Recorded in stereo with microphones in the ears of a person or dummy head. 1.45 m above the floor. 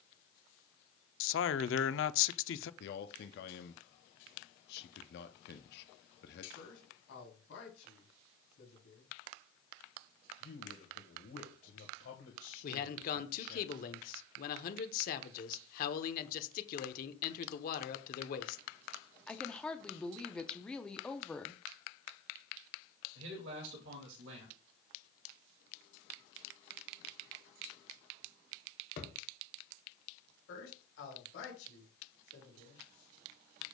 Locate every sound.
1.2 s a man speaking: 70° left (ahead or behind), 0.6 m
2.8 s a man speaking: 65° left (ahead or behind), 0.7 m
6.5 s a man speaking: 85° left, 3.5 m
10.4 s a man speaking: 75° left (ahead or behind), 1.6 m
12.6 s a man speaking: 50° left (ahead or behind), 1.0 m
19.3 s a woman speaking: 10° left (ahead or behind), 0.7 m
23.1 s a man speaking: 75° right (ahead or behind), 2.5 m
29.0 s a thud: 50° left (ahead or behind), 2.5 m
30.5 s a man speaking: 75° left (ahead or behind), 6 m